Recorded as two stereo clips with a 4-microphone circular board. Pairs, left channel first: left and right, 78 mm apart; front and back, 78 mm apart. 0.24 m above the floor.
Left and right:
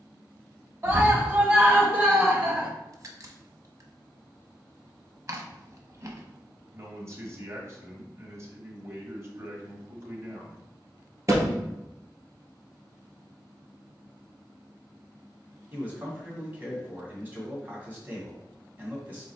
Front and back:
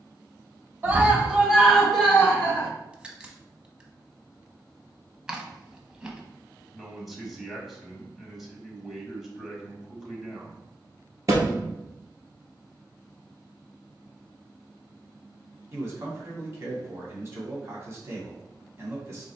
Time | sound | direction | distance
0.8 | a scream | 135° right | 1.3 m
2.9 | a crack | 110° right | 0.7 m
5.3 | chewing | 105° right | 0.7 m
6.7 | a man speaking | 95° right | 1.1 m
11.3 | a thud | 135° right | 1.4 m
15.7 | a man speaking | 145° right | 1.8 m